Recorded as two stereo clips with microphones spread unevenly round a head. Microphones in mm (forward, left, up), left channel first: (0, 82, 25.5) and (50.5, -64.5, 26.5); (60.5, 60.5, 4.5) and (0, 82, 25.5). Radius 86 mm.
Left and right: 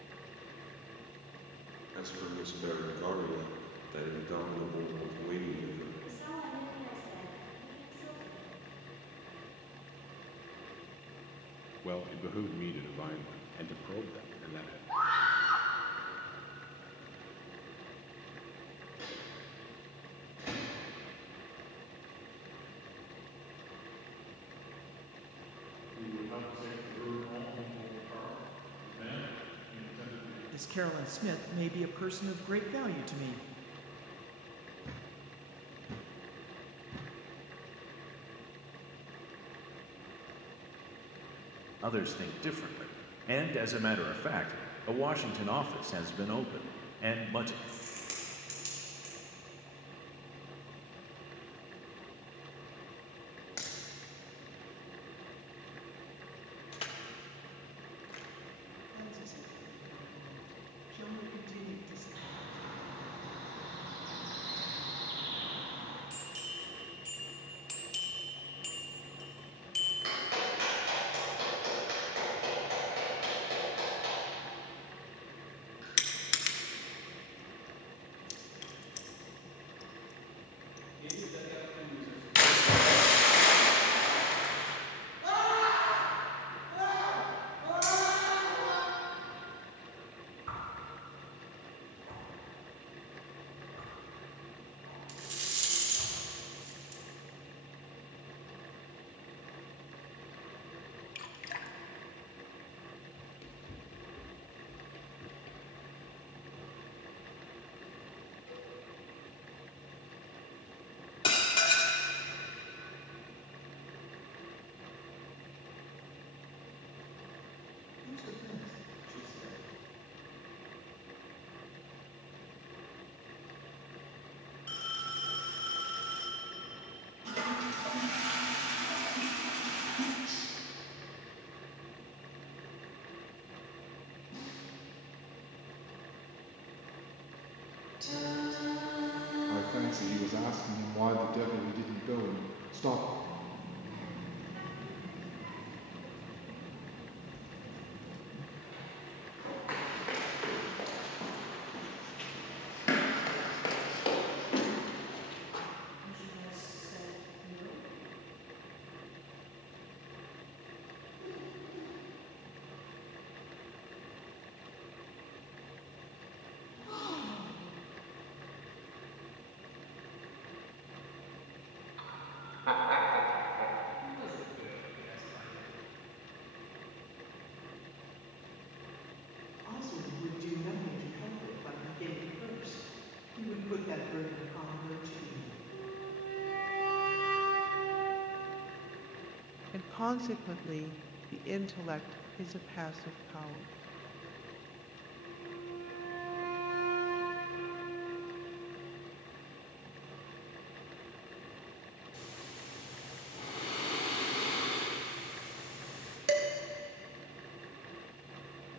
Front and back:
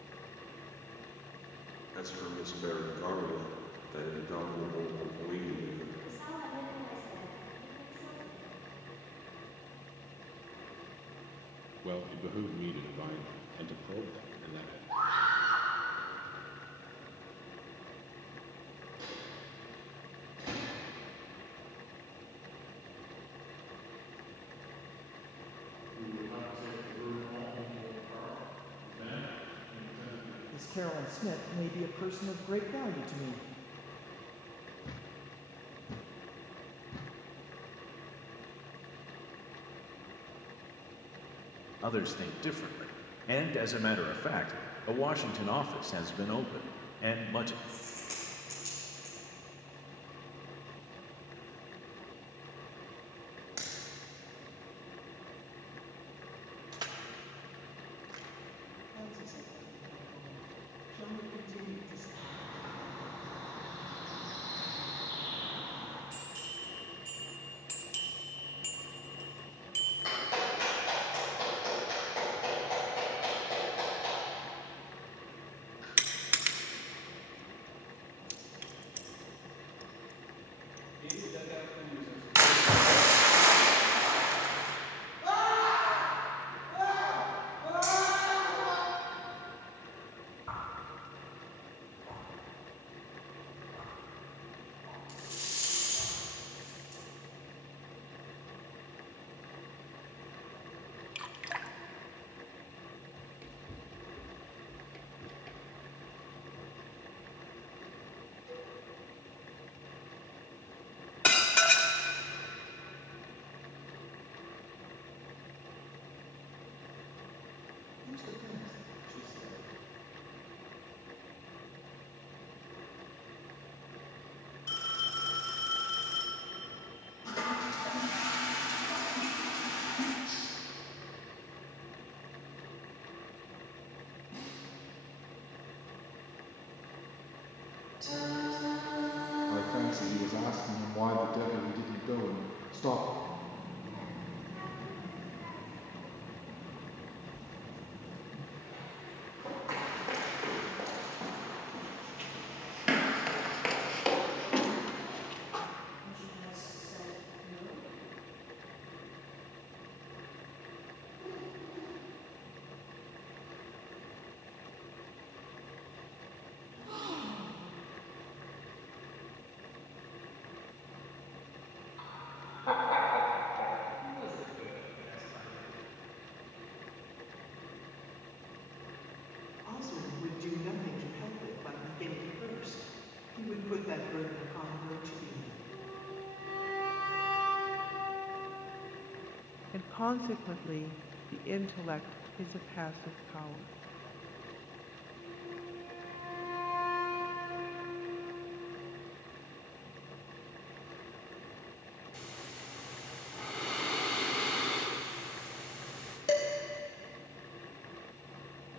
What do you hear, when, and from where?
1.9 s a man speaking: 10° right, 2 m; by 5.9 s 95° right, 1.7 m
6.0 s a woman speaking: 120° right, 3 m
11.8 s a man speaking: 175° right, 0.6 m
14.9 s a scream: 165° right, 2 m
19.0 s a microwave: 150° right, 3 m
25.9 s a man speaking: 150° right, 3 m
30.5 s a man speaking: 85° right, 0.5 m
34.9 s a thud: 10° right, 0.6 m
41.8 s a man speaking: straight ahead, 1.0 m
47.6 s a crack: 65° right, 3.5 m
53.6 s a dropped coin: straight behind, 1.6 m
56.7 s crushing: 155° left, 1.0 m
58.9 s a woman speaking: 75° right, 2 m
62.1 s a bird: 105° right, 2.5 m
66.1 s a bell: 120° right, 3.5 m
67.7 s a bell: 20° left, 1.7 m
70.0 s a clap: 50° right, 6 m
76.0 s crushing: 120° left, 0.9 m
81.0 s a man speaking: 55° right, 6 m
82.3 s a splash: 150° left, 1.7 m
85.2 s a scream: 55° right, 5 m
87.8 s keys jangling: 125° right, 2.5 m
90.5 s a whoosh: 85° right, 3.5 m
95.1 s a rattle: 70° right, 1.5 m
101.2 s dripping: 80° left, 0.7 m
103.2 s running footsteps: 145° left, 1.5 m; by 108.4 s 50° left, 2.5 m
108.5 s a cowbell: 10° left, 2.5 m
111.2 s dishes clattering: 50° left, 1.8 m
118.0 s a man speaking: 175° right, 2 m
124.7 s a phone ringing: 30° left, 2 m
127.2 s a toilet flushing: 30° right, 2 m
130.2 s a hiss: 30° right, 2 m
134.3 s a snare drum: 40° left, 4 m
138.0 s singing: 135° right, 2.5 m
139.5 s a man speaking: 25° right, 1.1 m
143.2 s a child speaking: 115° right, 1.7 m
148.3 s a zipper: 80° right, 4.5 m
149.7 s running footsteps: 150° right, 3 m; by 155.7 s 55° left, 2.0 m
156.0 s a woman speaking: 90° right, 6 m
161.1 s a whoosh: 90° right, 3.5 m
166.7 s a gasp: 170° left, 0.7 m
172.0 s laughter: 60° right, 1.7 m
174.0 s a man speaking: 110° right, 1.9 m
179.7 s a woman speaking: 35° left, 3 m
185.7 s a flute: 40° right, 1.9 m
189.7 s a woman speaking: 20° left, 0.5 m
195.2 s a flute: 65° right, 1.8 m
202.1 s breathing: 50° left, 2.5 m
206.3 s dishes clattering: 50° right, 1.4 m